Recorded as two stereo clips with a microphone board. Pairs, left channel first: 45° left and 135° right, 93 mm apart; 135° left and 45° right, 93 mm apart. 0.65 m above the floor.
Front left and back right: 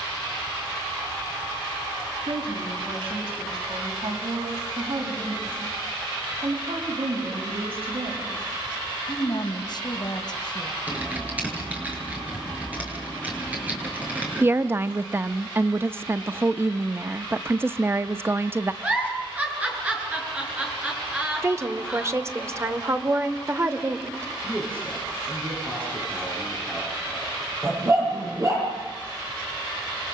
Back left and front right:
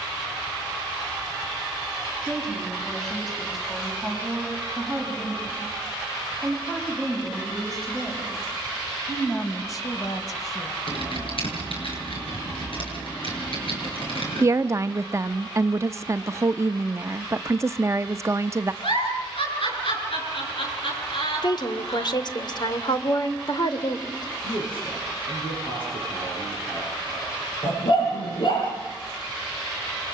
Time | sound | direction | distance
2.2 | a woman speaking | 140° right | 5.5 m
9.1 | a woman speaking | 85° left | 3 m
10.9 | typing on a keyboard | 150° left | 7.5 m
14.4 | a woman speaking | 85° right | 0.8 m
18.8 | a giggle | 150° left | 7.5 m
21.4 | a woman speaking | 165° left | 2 m
24.4 | a man speaking | 155° left | 9 m
27.6 | a dog barking | 170° left | 9.5 m